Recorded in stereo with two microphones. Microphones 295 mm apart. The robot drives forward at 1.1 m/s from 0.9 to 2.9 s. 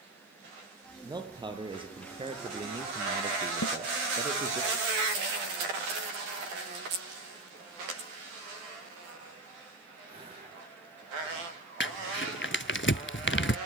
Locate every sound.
1.0 s a man speaking: 15° right (ahead or behind), 5 m; by 4.6 s 25° right (ahead or behind), 3 m
3.6 s a snare drum: 75° left (ahead or behind), 0.9 m
10.1 s a gasp: 20° right (ahead or behind), 9 m
11.8 s crumpling: 40° left (ahead or behind), 0.6 m